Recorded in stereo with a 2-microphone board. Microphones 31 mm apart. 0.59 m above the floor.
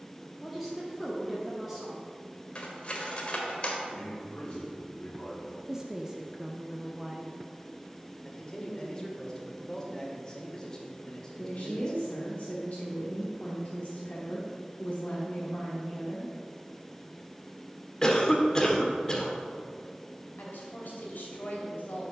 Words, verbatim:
What is the code of the muscle? The spacer come a little wide. I continue Penny's request to put the belt back in the same position for the next fifteen minutes. There she is, sir, said Mister Whitney, pointing to Missus Pepper, who was laughing behind the other. I was forced to destroy the result.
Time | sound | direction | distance
0.4 | a woman speaking | centre (ahead or behind) | 1.3 m
2.5 | cutlery clinking | 40° left (ahead or behind) | 1.4 m
3.9 | a man speaking | 35° left (ahead or behind) | 3 m
5.7 | a woman speaking | 15° right (ahead or behind) | 0.6 m
8.2 | a man speaking | 25° left (ahead or behind) | 1.6 m
11.4 | a woman speaking | 50° left (ahead or behind) | 1.2 m
18.0 | a cough | 25° left (ahead or behind) | 1.4 m
20.4 | a woman speaking | 75° left (ahead or behind) | 2.5 m